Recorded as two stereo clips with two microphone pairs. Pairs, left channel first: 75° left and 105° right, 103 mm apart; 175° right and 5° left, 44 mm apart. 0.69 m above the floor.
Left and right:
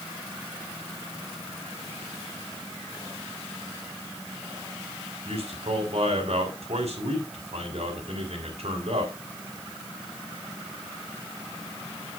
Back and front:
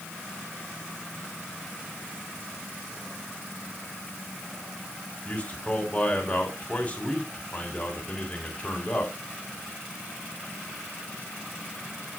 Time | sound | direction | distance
5.2 | a man speaking | 115° right | 3 m